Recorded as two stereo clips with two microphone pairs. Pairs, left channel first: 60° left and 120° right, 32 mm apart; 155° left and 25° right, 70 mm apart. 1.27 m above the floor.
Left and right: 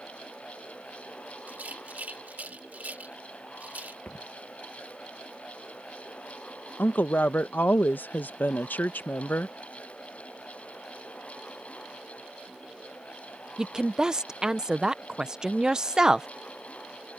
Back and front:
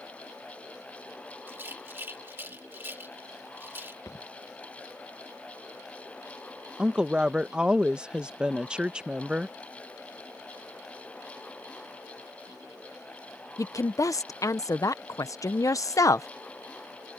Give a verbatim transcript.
Uncle Robert always has been a church member. You can best answer that question yourself.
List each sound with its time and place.
1.5 s a rattle: 85° right
4.0 s a thud: 110° left
6.8 s a woman speaking: 50° left
13.6 s a woman speaking: straight behind